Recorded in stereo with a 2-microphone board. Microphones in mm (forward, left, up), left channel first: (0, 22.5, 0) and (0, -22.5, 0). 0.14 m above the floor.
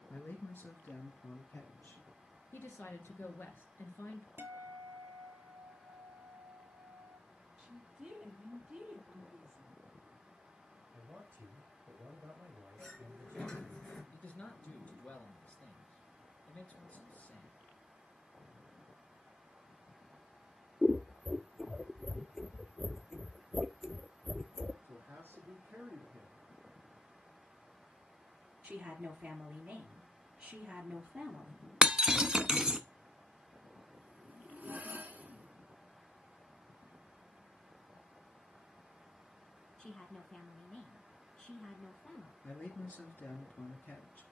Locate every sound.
0.1 s a man speaking: 40° left (ahead or behind), 1.4 m; by 2.0 s 45° left (ahead or behind), 3 m
2.5 s a woman speaking: 55° left (ahead or behind), 2.5 m
4.4 s a guitar: 60° right (ahead or behind), 0.9 m
7.6 s a woman speaking: 15° right (ahead or behind), 4.5 m
10.9 s a man speaking: 40° right (ahead or behind), 3 m
12.8 s a sliding door: 10° left (ahead or behind), 2 m
14.1 s a man speaking: 30° left (ahead or behind), 2 m
20.8 s scissors: centre (ahead or behind), 0.6 m
24.8 s a man speaking: 45° right (ahead or behind), 5 m
28.6 s a woman speaking: 25° right (ahead or behind), 3 m
31.8 s breaking glass: 15° right (ahead or behind), 0.6 m
33.9 s a zipper: 35° right (ahead or behind), 1.0 m
39.8 s a woman speaking: 20° left (ahead or behind), 1.3 m
42.4 s a man speaking: 40° left (ahead or behind), 2 m